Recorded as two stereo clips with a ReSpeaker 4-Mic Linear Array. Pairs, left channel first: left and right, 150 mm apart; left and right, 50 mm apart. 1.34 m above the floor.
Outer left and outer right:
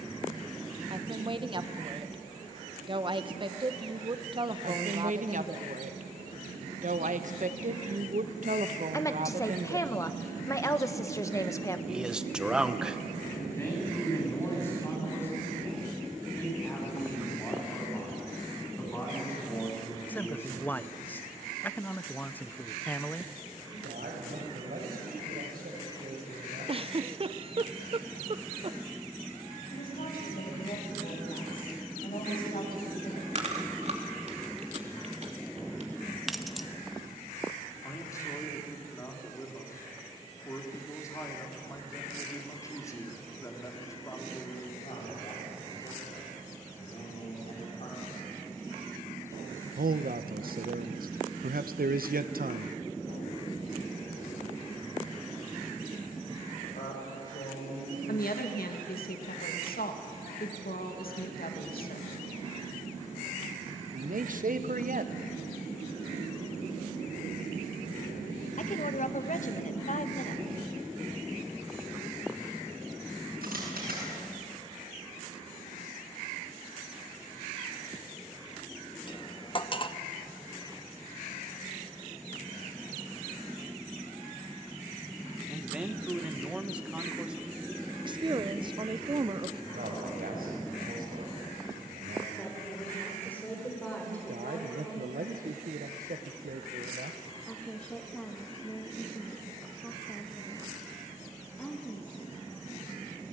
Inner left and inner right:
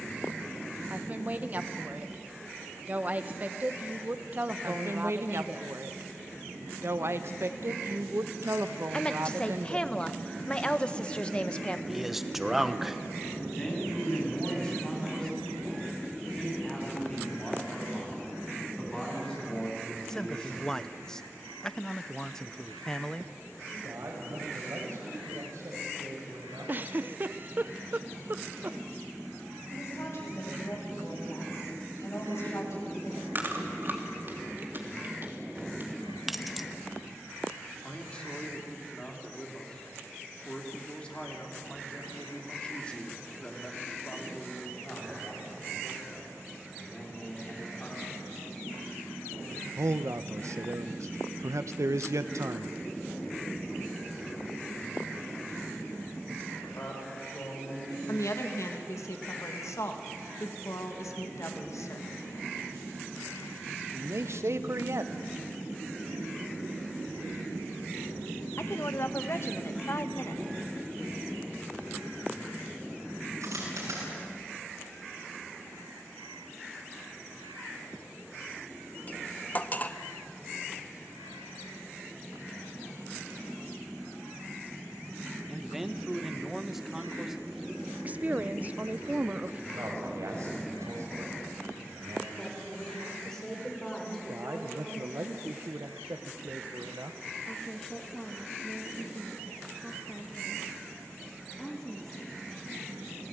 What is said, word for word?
I've been waiting up for it. Though I expected you would telephone rather than this. Though I expected you would telephone. I meant to say Pamela. My eldest sister's name is Pam. He is drunk. Sympathy widens. Economic wants include family. Hold out, my slaves. Perhaps there is yet time. On the other hand, they say pepper and salt. Big quarrel is made doubly so. You may save her yet. I can order up a regiment in five minutes. And then, through an enormous concourse of people, experience on a former... Oh, yes, over. But you would have to say goodbye to the died, and left you a legacy she would have to set you straight for enough. After a short silence, Mary continued, half bantering, half intimacy.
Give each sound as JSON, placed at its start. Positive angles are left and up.
{"t": 0.9, "sound": "a woman speaking", "side_deg": -35, "distance_m": 1.3}
{"t": 4.6, "sound": "a woman speaking", "side_deg": -55, "distance_m": 1.1}
{"t": 8.9, "sound": "a woman speaking", "side_deg": 20, "distance_m": 1.2}
{"t": 11.9, "sound": "a man speaking", "side_deg": -5, "distance_m": 1.3}
{"t": 13.3, "sound": "a man speaking", "side_deg": 15, "distance_m": 9.0}
{"t": 20.1, "sound": "a man speaking", "side_deg": 10, "distance_m": 0.7}
{"t": 23.6, "sound": "a man speaking", "side_deg": -85, "distance_m": 6.5}
{"t": 26.7, "sound": "a giggle", "side_deg": -40, "distance_m": 0.6}
{"t": 29.7, "sound": "a woman speaking", "side_deg": 65, "distance_m": 9.0}
{"t": 33.4, "sound": "chewing", "side_deg": -45, "distance_m": 3.0}
{"t": 36.3, "sound": "keys jangling", "side_deg": 0, "distance_m": 1.0}
{"t": 37.8, "sound": "a man speaking", "side_deg": 20, "distance_m": 3.5}
{"t": 44.8, "sound": "a man speaking", "side_deg": 45, "distance_m": 5.0}
{"t": 49.8, "sound": "a man speaking", "side_deg": -75, "distance_m": 0.8}
{"t": 56.6, "sound": "a man speaking", "side_deg": 65, "distance_m": 5.5}
{"t": 58.1, "sound": "a woman speaking", "side_deg": 80, "distance_m": 2.0}
{"t": 63.9, "sound": "a man speaking", "side_deg": -65, "distance_m": 1.1}
{"t": 68.6, "sound": "a woman speaking", "side_deg": 55, "distance_m": 1.1}
{"t": 73.4, "sound": "a dropped coin", "side_deg": -85, "distance_m": 8.0}
{"t": 79.1, "sound": "cutlery clinking", "side_deg": 35, "distance_m": 0.9}
{"t": 85.5, "sound": "a man speaking", "side_deg": -5, "distance_m": 1.4}
{"t": 88.0, "sound": "a woman speaking", "side_deg": -30, "distance_m": 0.7}
{"t": 89.7, "sound": "a man speaking", "side_deg": -75, "distance_m": 7.0}
{"t": 92.4, "sound": "a woman speaking", "side_deg": 10, "distance_m": 5.5}
{"t": 94.0, "sound": "a man speaking", "side_deg": -70, "distance_m": 1.0}
{"t": 97.5, "sound": "a woman speaking", "side_deg": 10, "distance_m": 2.0}